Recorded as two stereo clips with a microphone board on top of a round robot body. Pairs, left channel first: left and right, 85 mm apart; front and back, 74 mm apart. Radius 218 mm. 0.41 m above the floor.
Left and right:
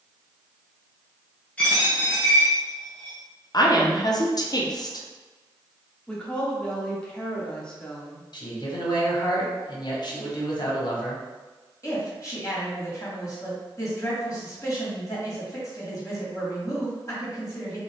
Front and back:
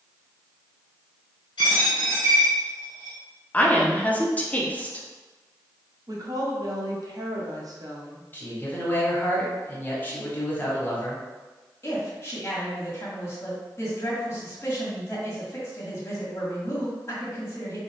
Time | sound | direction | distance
1.6 | a dropped coin | 15° left | 0.5 m
3.5 | a woman speaking | 65° left | 1.1 m
6.1 | a woman speaking | 165° left | 1.6 m
8.3 | a man speaking | 60° left | 1.7 m
11.8 | a woman speaking | 45° left | 1.9 m